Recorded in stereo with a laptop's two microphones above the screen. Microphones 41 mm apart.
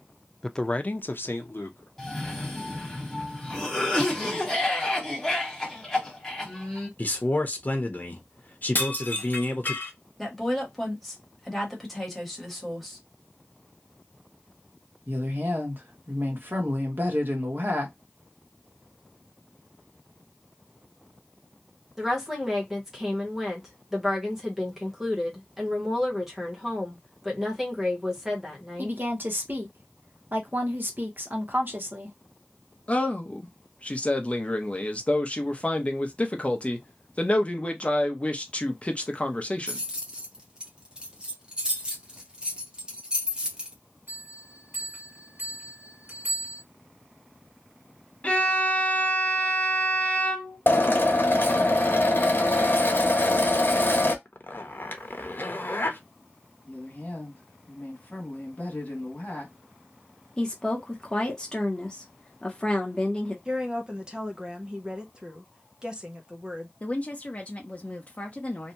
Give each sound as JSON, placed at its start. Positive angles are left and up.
{"t": 0.4, "sound": "a man speaking", "side_deg": 10, "distance_m": 0.5}
{"t": 2.0, "sound": "a cough", "side_deg": 5, "distance_m": 1.1}
{"t": 7.0, "sound": "a man speaking", "side_deg": 45, "distance_m": 0.8}
{"t": 8.8, "sound": "dishes clattering", "side_deg": 55, "distance_m": 0.8}
{"t": 10.2, "sound": "a woman speaking", "side_deg": 0, "distance_m": 1.0}
{"t": 15.1, "sound": "a woman speaking", "side_deg": -60, "distance_m": 1.0}
{"t": 22.0, "sound": "a woman speaking", "side_deg": -10, "distance_m": 1.0}
{"t": 28.8, "sound": "a woman speaking", "side_deg": -55, "distance_m": 0.9}
{"t": 32.9, "sound": "a man speaking", "side_deg": 30, "distance_m": 0.7}
{"t": 39.7, "sound": "keys jangling", "side_deg": -20, "distance_m": 0.7}
{"t": 44.1, "sound": "a bell", "side_deg": -70, "distance_m": 1.4}
{"t": 48.2, "sound": "a violin", "side_deg": 30, "distance_m": 1.0}
{"t": 50.7, "sound": "a drill", "side_deg": 60, "distance_m": 0.9}
{"t": 54.2, "sound": "a zipper", "side_deg": 55, "distance_m": 0.7}
{"t": 56.7, "sound": "a woman speaking", "side_deg": 40, "distance_m": 1.2}
{"t": 60.4, "sound": "a woman speaking", "side_deg": 20, "distance_m": 0.8}
{"t": 63.5, "sound": "a woman speaking", "side_deg": -20, "distance_m": 0.5}
{"t": 66.8, "sound": "a woman speaking", "side_deg": 35, "distance_m": 0.6}